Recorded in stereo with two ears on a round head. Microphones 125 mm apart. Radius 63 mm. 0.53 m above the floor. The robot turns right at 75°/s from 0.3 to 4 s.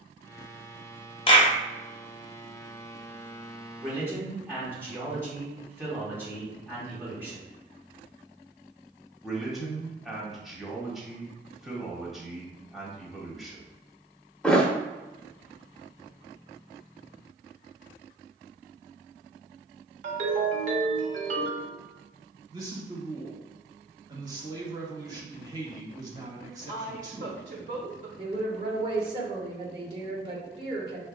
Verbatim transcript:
Religion and geology, philology and evolution. Religion and geology, philology and evolution. This is the rule, and the slave revolution in Haiti was not an exception I to spoke it. to both. They would have run away separately had they dared, but fear kept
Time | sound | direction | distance
1.3 | a clap | 35° left (ahead or behind) | 0.5 m
3.8 | a man speaking | 25° right (ahead or behind) | 1.8 m
9.2 | a man speaking | centre (ahead or behind) | 1.0 m
14.4 | a thud | 5° left (ahead or behind) | 0.5 m
20.0 | a ringtone | 55° right (ahead or behind) | 1.0 m
22.5 | a man speaking | 25° right (ahead or behind) | 0.9 m
26.7 | a woman speaking | 60° right (ahead or behind) | 1.7 m
28.2 | a woman speaking | 35° right (ahead or behind) | 1.3 m